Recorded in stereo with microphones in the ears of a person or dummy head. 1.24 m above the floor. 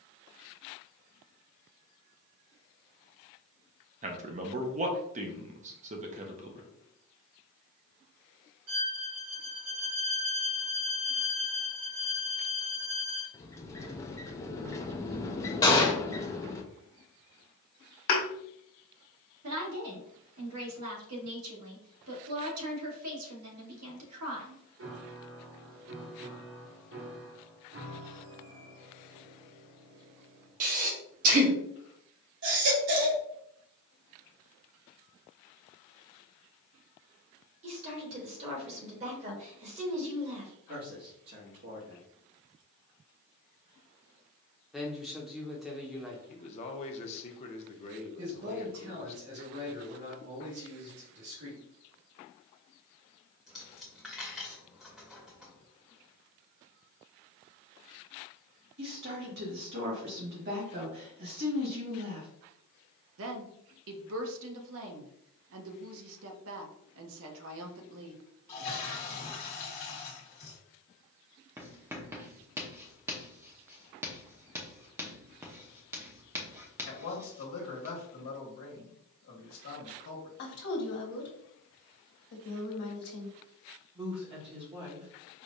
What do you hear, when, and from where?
4.0 s a man speaking: 40° right (ahead or behind), 0.6 m
8.7 s a violin: 65° right (ahead or behind), 1.4 m
13.3 s a sliding door: 20° left (ahead or behind), 0.5 m
15.6 s a gunshot: 15° left (ahead or behind), 0.8 m
18.1 s a thud: 55° left (ahead or behind), 1.4 m
19.4 s a woman speaking: 85° right, 1.6 m
24.8 s a piano: 60° right (ahead or behind), 1.5 m
30.6 s breathing: 35° right (ahead or behind), 0.8 m
32.4 s a baby crying: 65° right (ahead or behind), 1.5 m
37.6 s a woman speaking: 30° right (ahead or behind), 1.0 m
40.7 s a man speaking: 55° right (ahead or behind), 1.0 m
44.7 s a man speaking: 10° right (ahead or behind), 0.7 m
46.3 s a man speaking: 45° left (ahead or behind), 0.8 m
48.2 s a man speaking: 70° right (ahead or behind), 1.7 m
53.5 s a dropped coin: 5° left (ahead or behind), 1.0 m
58.8 s a woman speaking: 60° right (ahead or behind), 1.6 m
63.2 s a woman speaking: 65° right (ahead or behind), 0.8 m
68.5 s a toilet flushing: 45° left (ahead or behind), 1.4 m
71.6 s writing: 10° right (ahead or behind), 0.6 m
76.9 s a man speaking: 70° left (ahead or behind), 1.2 m
80.4 s a woman speaking: 55° left (ahead or behind), 1.3 m
84.0 s a woman speaking: 35° right (ahead or behind), 0.8 m